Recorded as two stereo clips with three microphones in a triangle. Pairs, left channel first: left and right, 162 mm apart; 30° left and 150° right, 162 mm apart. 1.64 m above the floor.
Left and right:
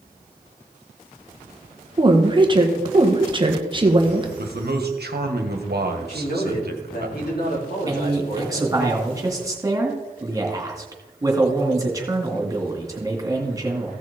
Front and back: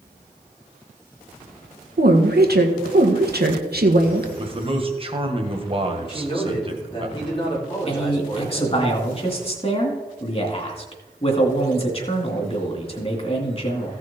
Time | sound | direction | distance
2.0 | a woman speaking | 150° right | 1.5 m
4.4 | a man speaking | 95° right | 1.5 m
6.1 | a man speaking | 85° left | 4.5 m
7.9 | a man speaking | 20° right | 2.5 m